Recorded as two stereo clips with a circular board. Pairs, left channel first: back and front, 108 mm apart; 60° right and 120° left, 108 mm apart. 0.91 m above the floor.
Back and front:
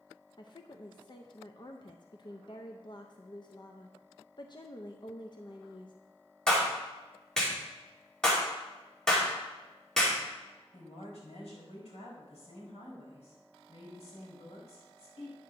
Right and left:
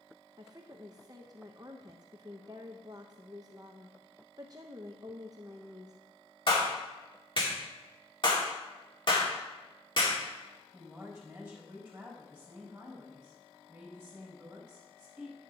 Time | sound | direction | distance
0.4 | a woman speaking | 160° left | 0.5 m
6.5 | a clap | 95° right | 2 m
10.7 | a woman speaking | 170° right | 4.5 m